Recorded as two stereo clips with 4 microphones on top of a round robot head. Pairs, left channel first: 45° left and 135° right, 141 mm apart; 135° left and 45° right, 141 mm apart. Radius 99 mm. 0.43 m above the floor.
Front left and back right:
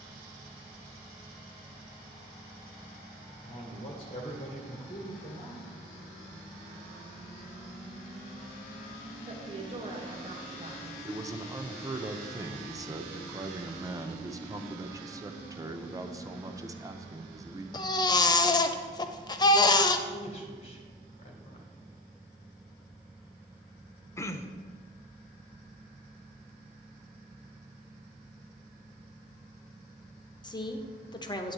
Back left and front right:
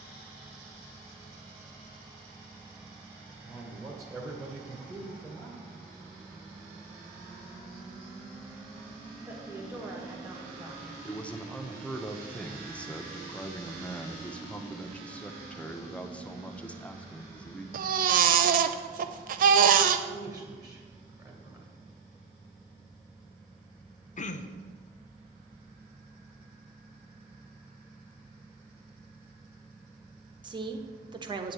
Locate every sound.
3.4 s a man speaking: 15° left, 1.9 m
9.2 s a woman speaking: 115° right, 1.3 m
11.0 s a man speaking: 155° right, 0.8 m
17.7 s a baby crying: 20° right, 0.5 m
20.1 s a woman speaking: 15° left, 2 m
24.2 s throat clearing: 115° left, 0.5 m
30.4 s a woman speaking: straight ahead, 1.0 m